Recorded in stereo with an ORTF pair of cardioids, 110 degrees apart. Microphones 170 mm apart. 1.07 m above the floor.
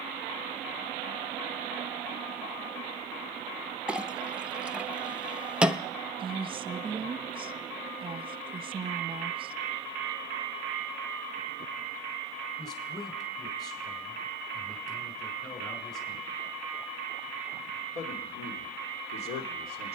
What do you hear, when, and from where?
3.9 s a clink: 5° right, 0.7 m
6.2 s a woman speaking: 30° right, 0.9 m
12.6 s a man speaking: 20° left, 4.5 m
17.9 s a man speaking: 70° left, 3.5 m